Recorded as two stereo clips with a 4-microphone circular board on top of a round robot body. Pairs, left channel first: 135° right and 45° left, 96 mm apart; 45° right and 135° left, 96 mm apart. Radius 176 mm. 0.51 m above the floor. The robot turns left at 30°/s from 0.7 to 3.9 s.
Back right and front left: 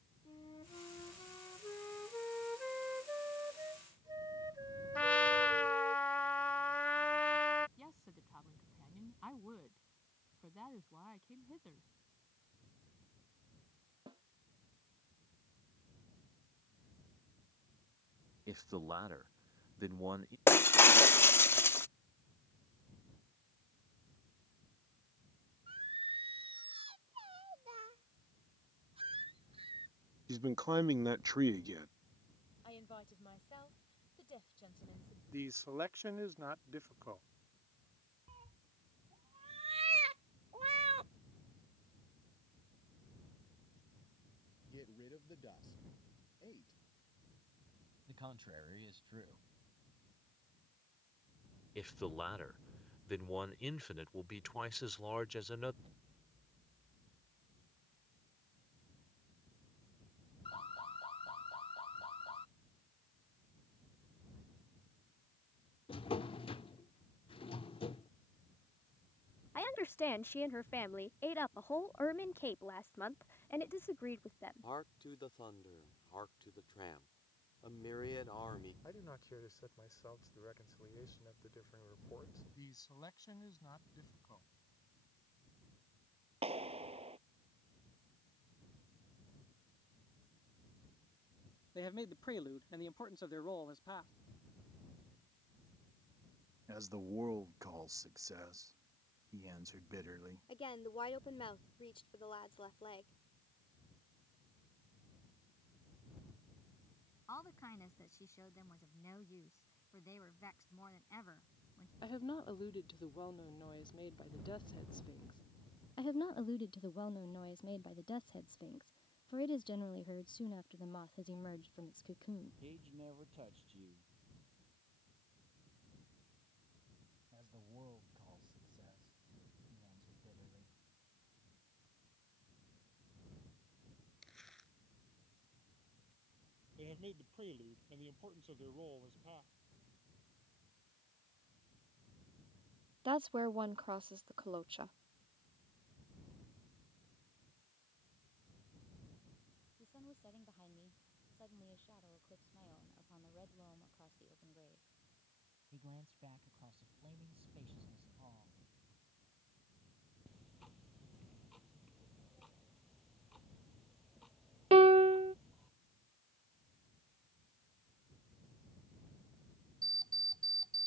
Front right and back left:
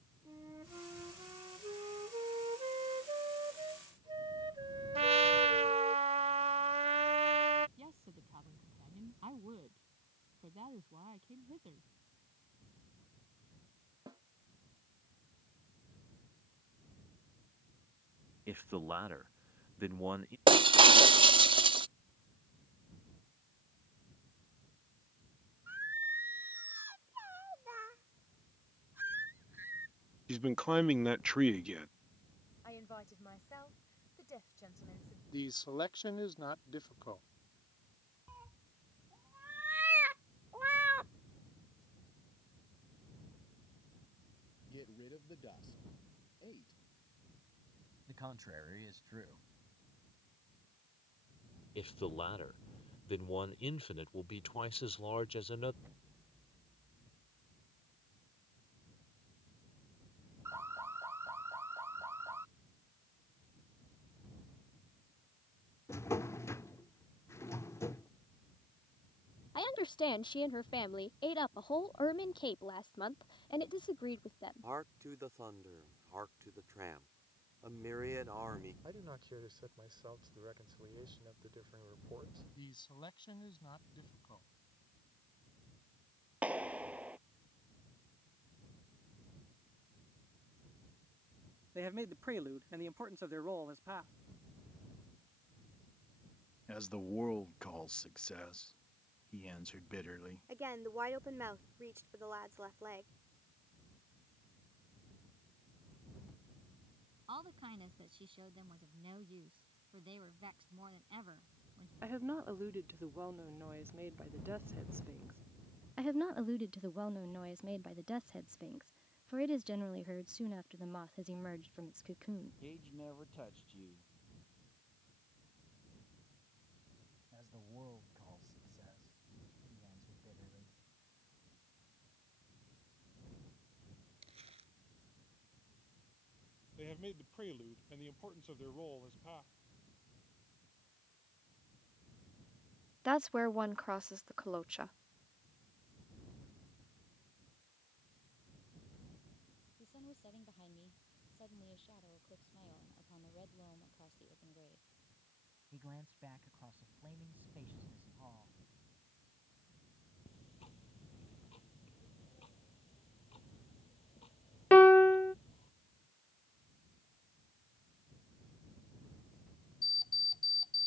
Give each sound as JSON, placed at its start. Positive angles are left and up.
{"t": 0.2, "sound": "a flute", "azimuth_deg": -170}
{"t": 5.0, "sound": "a trumpet", "azimuth_deg": 150}
{"t": 7.8, "sound": "a woman speaking", "azimuth_deg": 135}
{"t": 14.1, "sound": "a snare drum", "azimuth_deg": 85}
{"t": 18.5, "sound": "a man speaking", "azimuth_deg": 75}
{"t": 20.5, "sound": "breaking glass", "azimuth_deg": 160}
{"t": 25.7, "sound": "singing", "azimuth_deg": 65}
{"t": 30.3, "sound": "a man speaking", "azimuth_deg": 60}
{"t": 32.6, "sound": "a woman speaking", "azimuth_deg": -105}
{"t": 35.3, "sound": "a man speaking", "azimuth_deg": -15}
{"t": 38.3, "sound": "a cat meowing", "azimuth_deg": 65}
{"t": 44.7, "sound": "a man speaking", "azimuth_deg": -85}
{"t": 48.1, "sound": "a man speaking", "azimuth_deg": 85}
{"t": 51.8, "sound": "a man speaking", "azimuth_deg": -45}
{"t": 55.8, "sound": "an explosion", "azimuth_deg": 65}
{"t": 60.5, "sound": "an alarm", "azimuth_deg": -160}
{"t": 65.9, "sound": "a drawer", "azimuth_deg": -110}
{"t": 69.5, "sound": "a woman speaking", "azimuth_deg": -70}
{"t": 74.6, "sound": "a man speaking", "azimuth_deg": -165}
{"t": 78.8, "sound": "a man speaking", "azimuth_deg": 175}
{"t": 82.5, "sound": "a man speaking", "azimuth_deg": -85}
{"t": 86.4, "sound": "a clap", "azimuth_deg": 60}
{"t": 91.8, "sound": "a man speaking", "azimuth_deg": -170}
{"t": 96.7, "sound": "a man speaking", "azimuth_deg": 30}
{"t": 100.5, "sound": "a woman speaking", "azimuth_deg": -160}
{"t": 107.3, "sound": "a woman speaking", "azimuth_deg": 165}
{"t": 112.0, "sound": "a woman speaking", "azimuth_deg": -160}
{"t": 116.0, "sound": "a woman speaking", "azimuth_deg": -145}
{"t": 122.6, "sound": "a man speaking", "azimuth_deg": 40}
{"t": 127.3, "sound": "a man speaking", "azimuth_deg": 85}
{"t": 134.2, "sound": "crumpling", "azimuth_deg": 140}
{"t": 136.8, "sound": "a man speaking", "azimuth_deg": 35}
{"t": 143.1, "sound": "a woman speaking", "azimuth_deg": 55}
{"t": 149.8, "sound": "a woman speaking", "azimuth_deg": -60}
{"t": 155.7, "sound": "a man speaking", "azimuth_deg": 60}
{"t": 160.3, "sound": "ticking", "azimuth_deg": -45}
{"t": 164.7, "sound": "a piano", "azimuth_deg": 30}
{"t": 169.8, "sound": "an alarm clock", "azimuth_deg": -5}